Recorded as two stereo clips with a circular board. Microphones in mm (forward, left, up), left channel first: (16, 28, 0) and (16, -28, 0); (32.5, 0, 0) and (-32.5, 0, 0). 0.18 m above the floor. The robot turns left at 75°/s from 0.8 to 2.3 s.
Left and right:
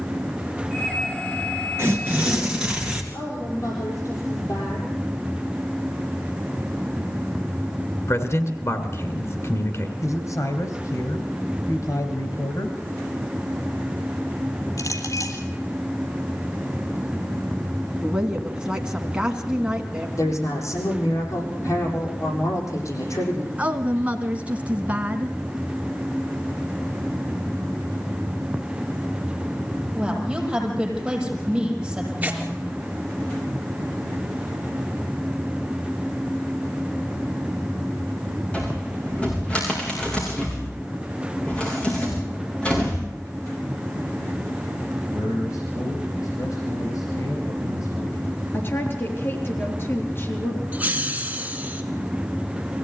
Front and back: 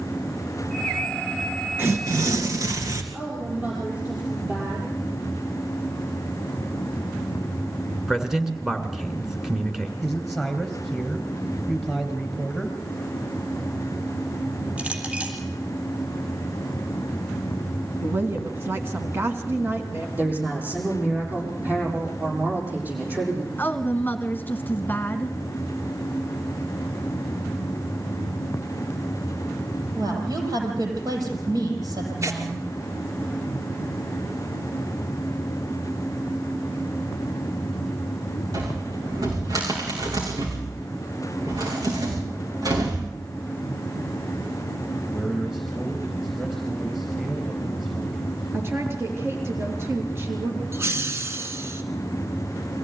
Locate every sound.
1.8 s tearing paper: 125° right, 3 m; by 3.0 s 165° right, 3 m
3.1 s a woman speaking: 115° left, 5 m
8.1 s a man speaking: 100° left, 2.5 m
10.0 s a man speaking: 90° left, 3 m
14.8 s a clink: 110° left, 3.5 m
18.0 s a woman speaking: 160° right, 1.7 m
20.2 s a woman speaking: 120° left, 7 m
23.6 s a woman speaking: 40° right, 1.3 m
30.0 s a woman speaking: 170° right, 7 m
32.2 s tearing paper: 155° right, 4 m
38.5 s a cupboard door: 160° left, 7 m
45.1 s a man speaking: 95° left, 4 m
48.5 s a woman speaking: 135° left, 3 m
50.7 s laughter: 145° right, 2.5 m